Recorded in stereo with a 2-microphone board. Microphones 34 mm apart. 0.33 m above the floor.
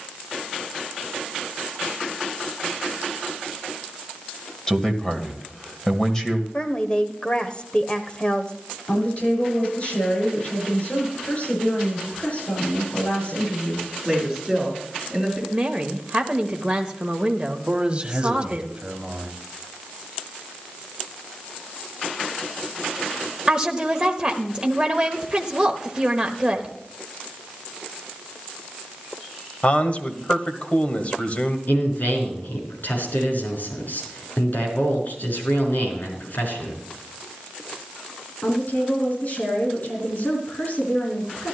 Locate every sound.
4.7 s a man speaking: 15° left (ahead or behind), 1.8 m
6.5 s a woman speaking: 30° left (ahead or behind), 1.0 m
8.9 s a woman speaking: 35° left (ahead or behind), 6.5 m
14.1 s a woman speaking: centre (ahead or behind), 5 m
15.5 s a woman speaking: 15° right (ahead or behind), 1.1 m
17.7 s a man speaking: 30° right (ahead or behind), 1.5 m
23.5 s a woman speaking: 20° right (ahead or behind), 1.0 m
29.6 s a man speaking: 40° left (ahead or behind), 1.5 m
31.7 s a man speaking: 60° left (ahead or behind), 5 m
38.4 s a woman speaking: 50° left (ahead or behind), 3.5 m